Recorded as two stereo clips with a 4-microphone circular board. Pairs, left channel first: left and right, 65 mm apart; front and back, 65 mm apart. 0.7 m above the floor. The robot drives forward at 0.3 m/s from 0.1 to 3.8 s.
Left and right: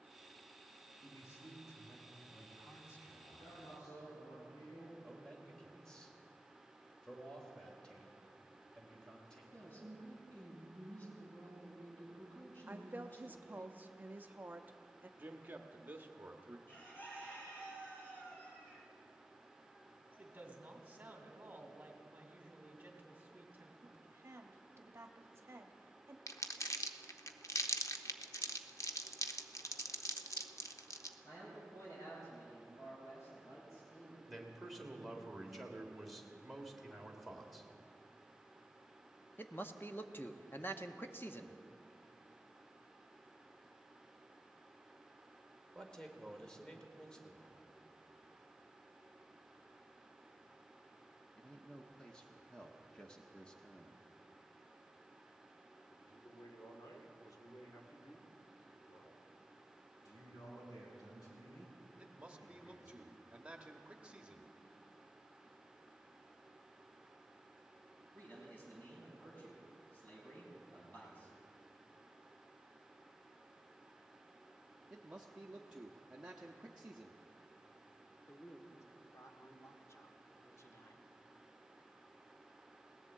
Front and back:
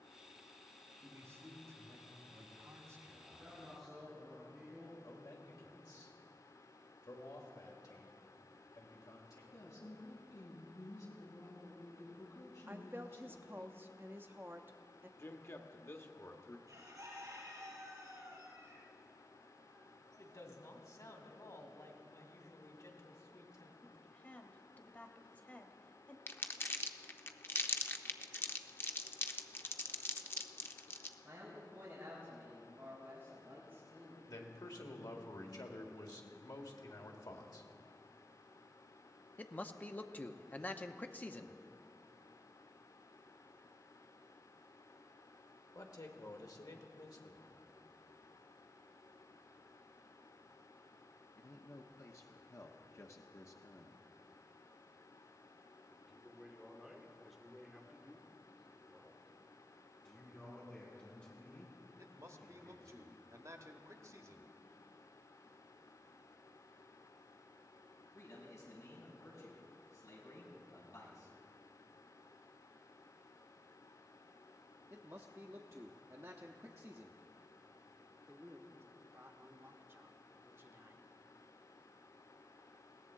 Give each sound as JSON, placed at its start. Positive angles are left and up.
{"t": 1.0, "sound": "a man speaking", "azimuth_deg": 130, "distance_m": 3.5}
{"t": 3.2, "sound": "a man speaking", "azimuth_deg": 85, "distance_m": 7.5}
{"t": 5.0, "sound": "a man speaking", "azimuth_deg": 15, "distance_m": 3.0}
{"t": 9.5, "sound": "a woman speaking", "azimuth_deg": 30, "distance_m": 4.5}
{"t": 12.7, "sound": "a woman speaking", "azimuth_deg": -145, "distance_m": 0.6}
{"t": 15.2, "sound": "a man speaking", "azimuth_deg": -35, "distance_m": 1.2}
{"t": 16.7, "sound": "a bird", "azimuth_deg": 150, "distance_m": 5.0}
{"t": 20.2, "sound": "a woman speaking", "azimuth_deg": -25, "distance_m": 2.0}
{"t": 23.8, "sound": "a woman speaking", "azimuth_deg": -55, "distance_m": 1.2}
{"t": 26.3, "sound": "crumpling", "azimuth_deg": 55, "distance_m": 0.7}
{"t": 31.2, "sound": "a man speaking", "azimuth_deg": 125, "distance_m": 4.5}
{"t": 34.3, "sound": "a man speaking", "azimuth_deg": 0, "distance_m": 2.0}
{"t": 39.4, "sound": "a man speaking", "azimuth_deg": 55, "distance_m": 0.8}
{"t": 45.8, "sound": "a man speaking", "azimuth_deg": 10, "distance_m": 1.8}
{"t": 51.4, "sound": "a man speaking", "azimuth_deg": 20, "distance_m": 0.9}
{"t": 55.9, "sound": "a man speaking", "azimuth_deg": 90, "distance_m": 2.0}
{"t": 60.0, "sound": "a man speaking", "azimuth_deg": 75, "distance_m": 5.5}
{"t": 62.0, "sound": "a man speaking", "azimuth_deg": -160, "distance_m": 1.3}
{"t": 68.1, "sound": "a man speaking", "azimuth_deg": 30, "distance_m": 5.0}
{"t": 74.9, "sound": "a man speaking", "azimuth_deg": -165, "distance_m": 0.8}
{"t": 78.3, "sound": "a man speaking", "azimuth_deg": 130, "distance_m": 1.4}